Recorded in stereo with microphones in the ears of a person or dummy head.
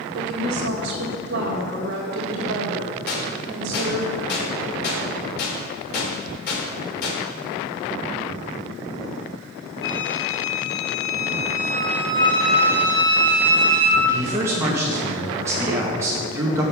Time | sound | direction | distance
0.1 | a woman speaking | 65° right (ahead or behind) | 2 m
3.1 | a gunshot | 60° left (ahead or behind) | 3 m
9.8 | a flute | 20° left (ahead or behind) | 2 m
14.0 | a man speaking | 15° right (ahead or behind) | 2 m